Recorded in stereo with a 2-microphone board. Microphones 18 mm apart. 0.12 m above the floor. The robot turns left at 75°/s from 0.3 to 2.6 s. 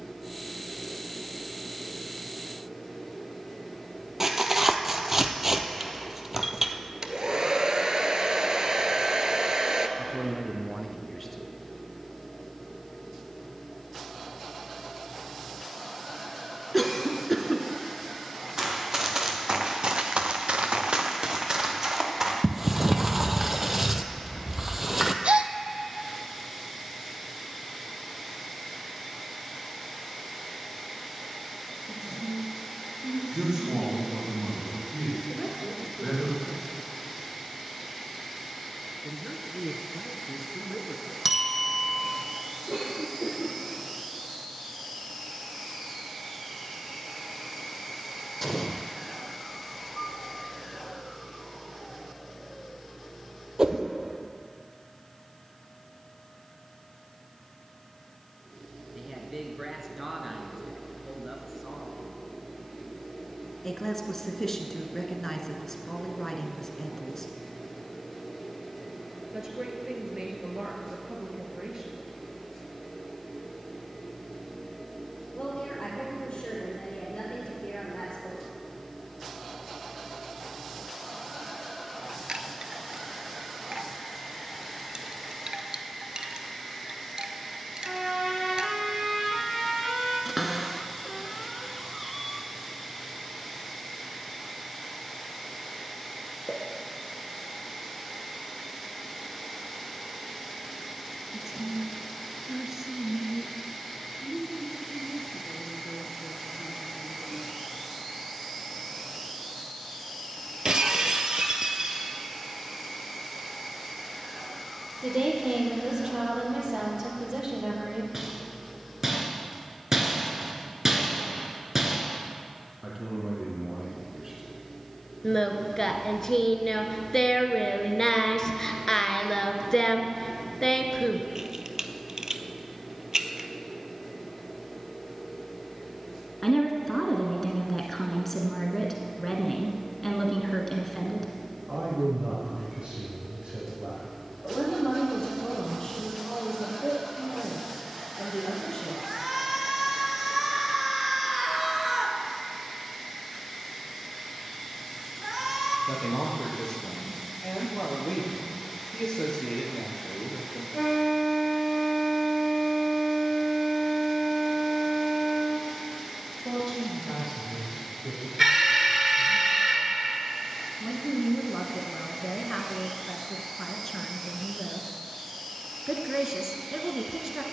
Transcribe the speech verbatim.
Recording I didn't want to get used to. Big brass dog irons that could hold up a saw. A glance was sufficient to recognize that the sprawly writing was Ethel's. Such great things made the mark of a public corporation. Well, here, I hope you assure them that he had nothing to fear on that score. There are so many. Maybe we should remove people who go to church or contact anything. The day came when this child and myself took possession of our new. I told him I didn't want to get used to. Luca and Tino, they're really nice. I love them. They poop. I never thought of anything of that kind, said Margaret, reddening and looking hurt and offended. I will not make a scene, he said flat. But when the money was flown, she was always a bit late. And the other ships? Nothing altered this one, and while waiting, he associated naturally with the... fourteen passengers with the... One who knew and loved it well very happily expressed with a quiet charm when he wrote, "Good gracious, it will be pitch dark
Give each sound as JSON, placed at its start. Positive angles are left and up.
{"t": 4.2, "sound": "tearing paper", "side_deg": -15, "distance_m": 0.8}
{"t": 7.0, "sound": "a hair dryer", "side_deg": -45, "distance_m": 0.7}
{"t": 10.0, "sound": "a man speaking", "side_deg": 15, "distance_m": 1.1}
{"t": 16.7, "sound": "a cough", "side_deg": 5, "distance_m": 1.3}
{"t": 18.6, "sound": "running footsteps", "side_deg": -20, "distance_m": 3.0}
{"t": 22.4, "sound": "a sliding door", "side_deg": -10, "distance_m": 0.7}
{"t": 25.2, "sound": "a gasp", "side_deg": -80, "distance_m": 0.7}
{"t": 31.9, "sound": "a woman speaking", "side_deg": -40, "distance_m": 1.9}
{"t": 33.3, "sound": "a man speaking", "side_deg": -60, "distance_m": 4.0}
{"t": 35.3, "sound": "a woman speaking", "side_deg": -5, "distance_m": 2.0}
{"t": 39.0, "sound": "a man speaking", "side_deg": -5, "distance_m": 1.2}
{"t": 41.2, "sound": "a bell", "side_deg": -20, "distance_m": 1.4}
{"t": 42.7, "sound": "a cough", "side_deg": -65, "distance_m": 5.0}
{"t": 48.4, "sound": "an explosion", "side_deg": 5, "distance_m": 1.7}
{"t": 50.0, "sound": "a piano", "side_deg": 60, "distance_m": 3.0}
{"t": 53.6, "sound": "a whoosh", "side_deg": -45, "distance_m": 1.1}
{"t": 59.0, "sound": "a man speaking", "side_deg": -10, "distance_m": 1.2}
{"t": 63.6, "sound": "a woman speaking", "side_deg": 20, "distance_m": 1.1}
{"t": 69.3, "sound": "a woman speaking", "side_deg": -30, "distance_m": 2.0}
{"t": 75.3, "sound": "a woman speaking", "side_deg": 60, "distance_m": 3.0}
{"t": 82.3, "sound": "a chime", "side_deg": -50, "distance_m": 0.7}
{"t": 87.8, "sound": "a trumpet", "side_deg": -40, "distance_m": 5.0}
{"t": 90.2, "sound": "a cupboard door", "side_deg": -10, "distance_m": 1.0}
{"t": 96.5, "sound": "a pop", "side_deg": 30, "distance_m": 1.5}
{"t": 101.3, "sound": "a woman speaking", "side_deg": -25, "distance_m": 1.1}
{"t": 104.2, "sound": "a woman speaking", "side_deg": 0, "distance_m": 2.0}
{"t": 110.7, "sound": "breaking glass", "side_deg": -40, "distance_m": 1.2}
{"t": 115.0, "sound": "a woman speaking", "side_deg": -60, "distance_m": 3.0}
{"t": 118.1, "sound": "a rattle", "side_deg": -20, "distance_m": 1.8}
{"t": 122.8, "sound": "a man speaking", "side_deg": -30, "distance_m": 4.0}
{"t": 125.2, "sound": "singing", "side_deg": 20, "distance_m": 0.9}
{"t": 131.3, "sound": "a camera shutter", "side_deg": -30, "distance_m": 0.7}
{"t": 136.4, "sound": "a woman speaking", "side_deg": 20, "distance_m": 1.1}
{"t": 141.7, "sound": "a man speaking", "side_deg": -55, "distance_m": 6.0}
{"t": 144.4, "sound": "a woman speaking", "side_deg": 30, "distance_m": 4.0}
{"t": 149.0, "sound": "a shout", "side_deg": -15, "distance_m": 2.0}
{"t": 155.9, "sound": "a man speaking", "side_deg": 35, "distance_m": 2.5}
{"t": 160.7, "sound": "a flute", "side_deg": 0, "distance_m": 0.8}
{"t": 166.4, "sound": "a woman speaking", "side_deg": -5, "distance_m": 4.5}
{"t": 168.4, "sound": "an alarm", "side_deg": -10, "distance_m": 1.2}
{"t": 170.8, "sound": "a woman speaking", "side_deg": 20, "distance_m": 1.5}
{"t": 175.9, "sound": "a woman speaking", "side_deg": -30, "distance_m": 1.2}